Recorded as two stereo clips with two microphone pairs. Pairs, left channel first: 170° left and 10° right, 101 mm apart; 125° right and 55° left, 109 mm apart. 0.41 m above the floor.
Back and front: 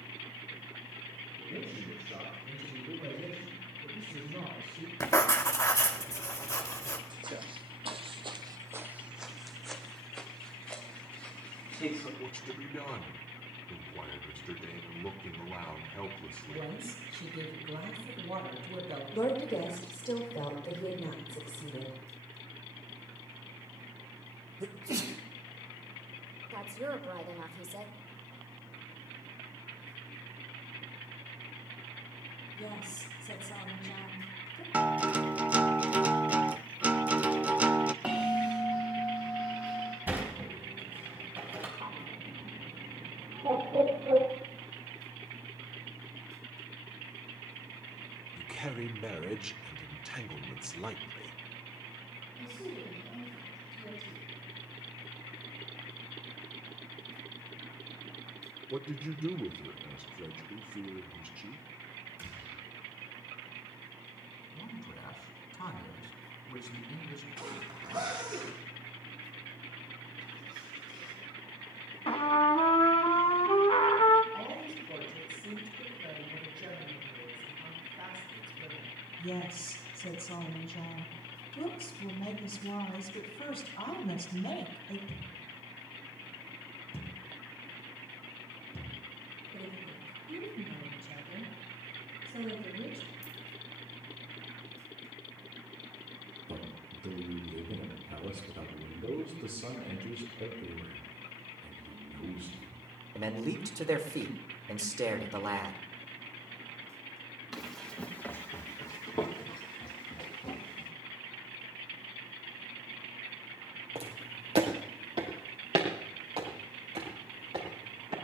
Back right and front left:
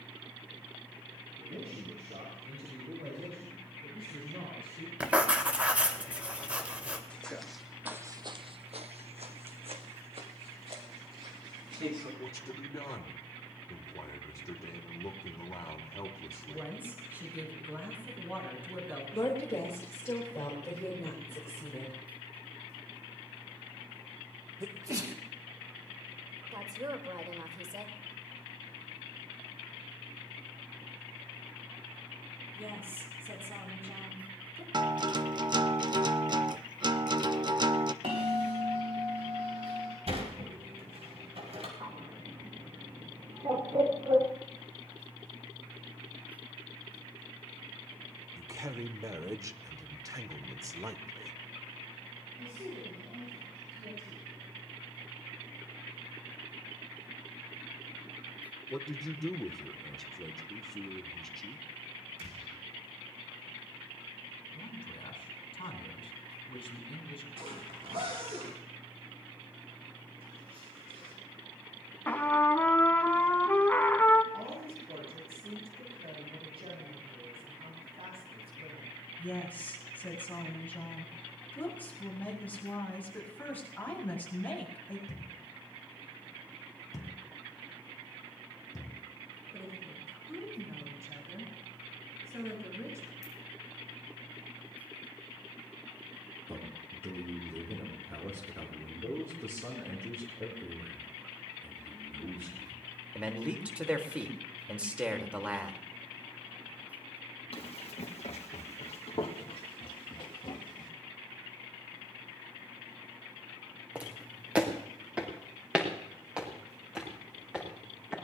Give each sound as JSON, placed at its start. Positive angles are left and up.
{"t": 1.4, "sound": "a man speaking", "azimuth_deg": 55, "distance_m": 4.5}
{"t": 5.0, "sound": "writing", "azimuth_deg": 125, "distance_m": 1.8}
{"t": 7.1, "sound": "footsteps", "azimuth_deg": -50, "distance_m": 1.6}
{"t": 12.2, "sound": "a man speaking", "azimuth_deg": -130, "distance_m": 1.5}
{"t": 16.5, "sound": "a woman speaking", "azimuth_deg": -20, "distance_m": 7.0}
{"t": 19.1, "sound": "a woman speaking", "azimuth_deg": 180, "distance_m": 3.0}
{"t": 24.6, "sound": "a sneeze", "azimuth_deg": 15, "distance_m": 1.2}
{"t": 26.5, "sound": "a woman speaking", "azimuth_deg": 20, "distance_m": 1.5}
{"t": 32.5, "sound": "a woman speaking", "azimuth_deg": 125, "distance_m": 7.0}
{"t": 34.7, "sound": "a guitar", "azimuth_deg": 55, "distance_m": 0.6}
{"t": 38.0, "sound": "a bell", "azimuth_deg": 65, "distance_m": 6.5}
{"t": 40.1, "sound": "a sliding door", "azimuth_deg": 55, "distance_m": 4.0}
{"t": 41.8, "sound": "a bird", "azimuth_deg": 15, "distance_m": 3.5}
{"t": 48.4, "sound": "a man speaking", "azimuth_deg": 65, "distance_m": 0.8}
{"t": 52.4, "sound": "a woman speaking", "azimuth_deg": 75, "distance_m": 4.0}
{"t": 58.7, "sound": "a man speaking", "azimuth_deg": -55, "distance_m": 0.8}
{"t": 62.2, "sound": "a gunshot", "azimuth_deg": 55, "distance_m": 6.0}
{"t": 64.5, "sound": "a man speaking", "azimuth_deg": -155, "distance_m": 3.5}
{"t": 67.4, "sound": "a zipper", "azimuth_deg": 25, "distance_m": 6.0}
{"t": 72.1, "sound": "a trumpet", "azimuth_deg": 160, "distance_m": 1.2}
{"t": 74.3, "sound": "a woman speaking", "azimuth_deg": 25, "distance_m": 8.0}
{"t": 79.2, "sound": "a woman speaking", "azimuth_deg": 160, "distance_m": 6.0}
{"t": 85.1, "sound": "a thud", "azimuth_deg": 175, "distance_m": 3.0}
{"t": 89.5, "sound": "a woman speaking", "azimuth_deg": -10, "distance_m": 6.0}
{"t": 93.2, "sound": "a ringtone", "azimuth_deg": 110, "distance_m": 7.5}
{"t": 96.5, "sound": "a man speaking", "azimuth_deg": -15, "distance_m": 4.0}
{"t": 103.2, "sound": "a man speaking", "azimuth_deg": -15, "distance_m": 1.4}
{"t": 107.5, "sound": "running footsteps", "azimuth_deg": -100, "distance_m": 2.0}
{"t": 114.0, "sound": "footsteps", "azimuth_deg": -20, "distance_m": 2.5}